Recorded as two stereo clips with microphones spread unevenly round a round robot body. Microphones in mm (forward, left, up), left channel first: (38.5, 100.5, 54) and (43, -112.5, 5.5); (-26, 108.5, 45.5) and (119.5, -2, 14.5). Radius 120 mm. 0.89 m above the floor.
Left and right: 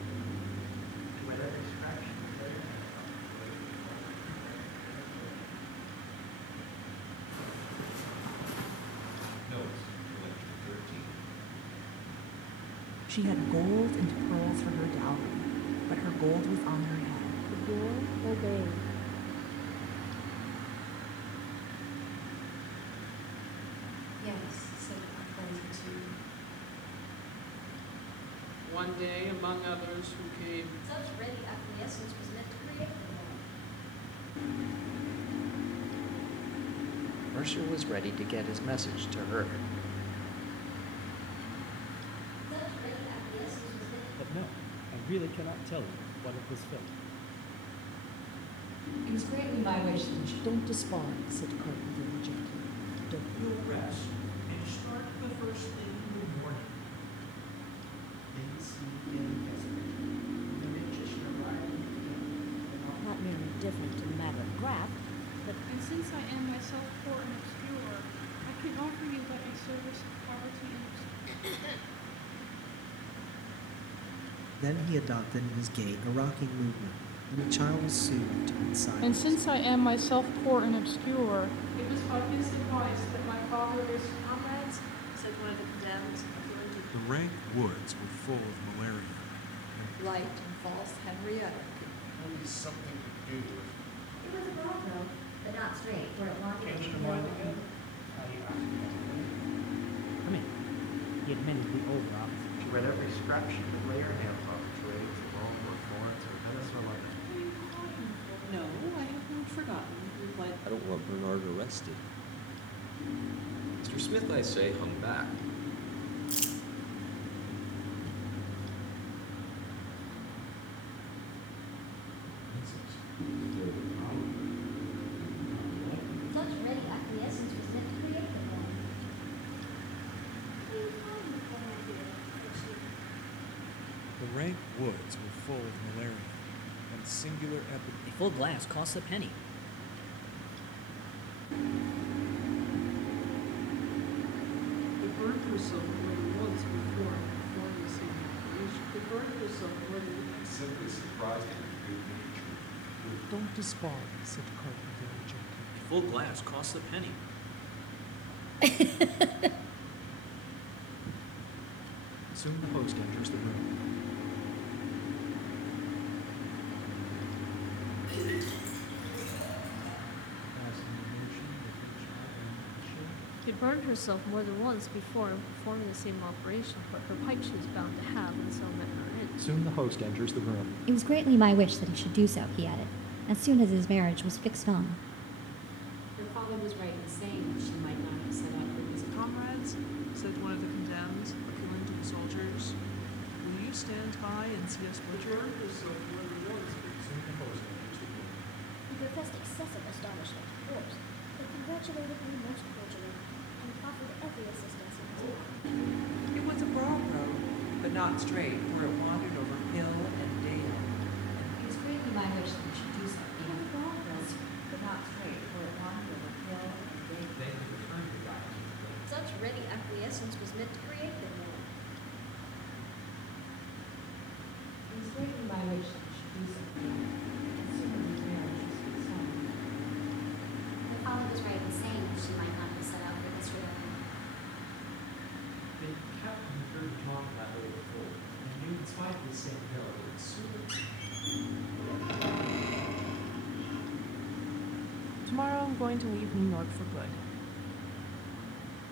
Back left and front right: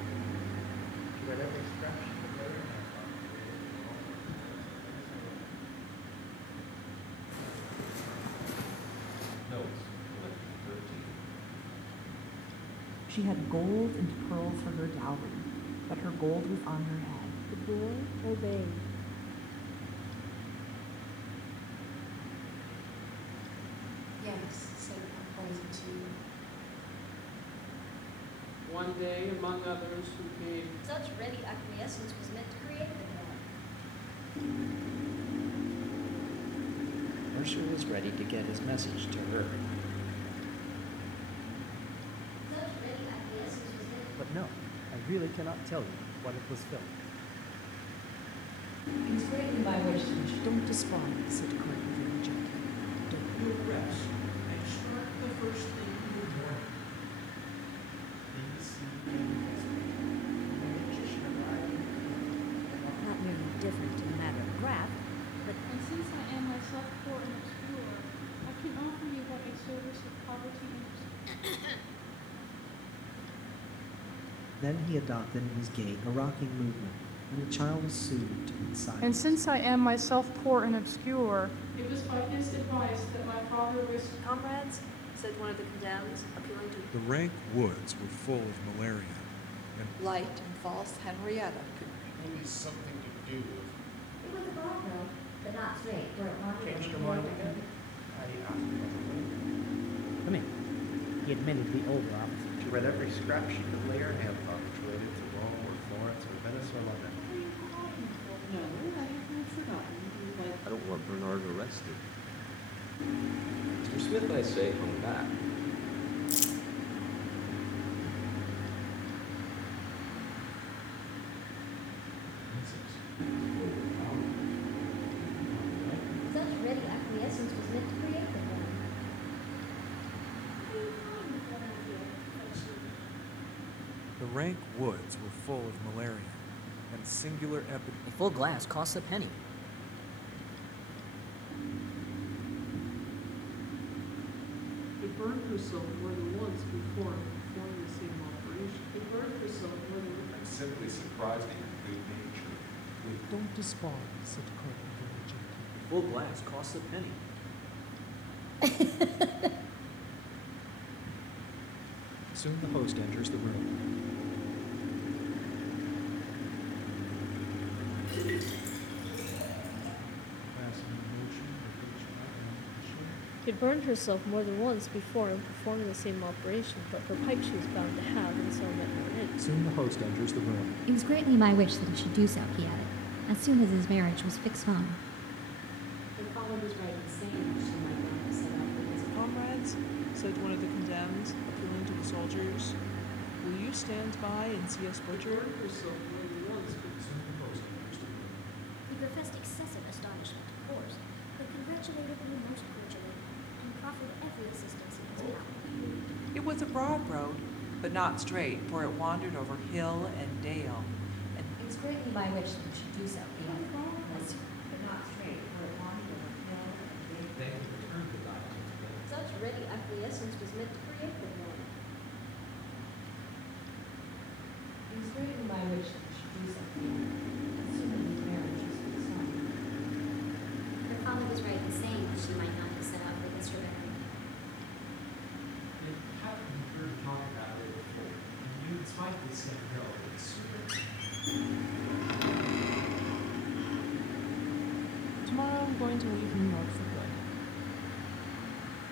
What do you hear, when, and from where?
1.2 s a man speaking: 100° left, 2.5 m; by 5.6 s 75° left, 7.5 m
7.3 s footsteps: 125° left, 4.5 m; by 9.4 s 110° left, 3 m
9.5 s a man speaking: 145° right, 6 m
13.1 s a woman speaking: 115° right, 0.8 m
17.5 s a woman speaking: 145° right, 0.5 m
24.2 s a woman speaking: 35° left, 5.5 m
28.7 s a woman speaking: 135° right, 2.5 m
30.8 s a woman speaking: 50° left, 6 m
37.3 s a man speaking: 10° right, 1.4 m
42.5 s a woman speaking: 155° left, 6 m
44.2 s a man speaking: 30° left, 0.9 m
49.1 s a woman speaking: 150° right, 6.5 m
50.4 s a woman speaking: 165° left, 1.3 m
53.3 s a man speaking: 130° left, 4.5 m
58.3 s a man speaking: 105° left, 6.5 m
63.0 s a woman speaking: 155° left, 0.7 m
65.7 s a woman speaking: 145° right, 1.9 m
71.3 s throat clearing: 150° left, 1.3 m
74.6 s a man speaking: 125° right, 1.0 m
79.0 s a woman speaking: 20° left, 0.7 m
81.8 s a woman speaking: 160° left, 8 m
84.2 s a woman speaking: 60° left, 2.5 m
86.9 s a man speaking: 110° left, 0.7 m
90.0 s a woman speaking: 50° left, 2.5 m
92.0 s a man speaking: 25° left, 4 m
94.2 s a woman speaking: 130° right, 3.5 m
96.6 s a woman speaking: 40° left, 4 m
100.3 s a man speaking: 110° left, 0.5 m
102.6 s a man speaking: 115° left, 2.5 m
107.2 s a woman speaking: 45° left, 8 m
108.5 s a woman speaking: 150° right, 2.5 m
110.7 s a man speaking: 110° right, 0.7 m
113.8 s a man speaking: 125° right, 1.9 m
116.3 s crumpling: straight behind, 1.1 m
122.2 s a man speaking: 85° left, 8 m
126.3 s a woman speaking: 100° left, 1.8 m
130.6 s a woman speaking: 90° left, 5.5 m
134.2 s a man speaking: 35° left, 0.7 m
138.1 s a man speaking: 35° left, 0.8 m
145.0 s a woman speaking: 125° right, 2.5 m
148.9 s a woman speaking: straight behind, 3 m
150.3 s a man speaking: 45° left, 6 m
153.3 s a woman speaking: 160° right, 0.7 m
155.8 s a man speaking: 110° right, 1.3 m
158.6 s a giggle: 95° right, 0.6 m
162.3 s a man speaking: 125° left, 0.8 m
168.1 s a splash: 135° left, 4.5 m
170.4 s a man speaking: 145° left, 1.3 m
173.5 s a woman speaking: 90° left, 0.7 m
179.4 s a man speaking: 140° right, 0.8 m
180.9 s a woman speaking: 40° right, 0.6 m
186.2 s a woman speaking: 150° right, 3.5 m
189.1 s a woman speaking: 90° left, 0.8 m
195.1 s a woman speaking: 125° left, 3 m
197.0 s a man speaking: 175° left, 4 m
198.9 s a woman speaking: 165° left, 2.0 m
205.0 s a man speaking: 120° left, 7.5 m
206.3 s a woman speaking: 50° left, 2 m
211.6 s a woman speaking: 65° left, 5 m
213.4 s a woman speaking: 155° right, 2 m
217.4 s a man speaking: 110° left, 10 m
219.1 s a woman speaking: 135° right, 2.5 m
224.9 s a woman speaking: 30° left, 5 m
230.9 s a woman speaking: 115° left, 4.5 m
235.8 s a man speaking: 150° left, 8.5 m
240.7 s a squeak: 160° left, 2.5 m
245.3 s a woman speaking: 150° right, 0.6 m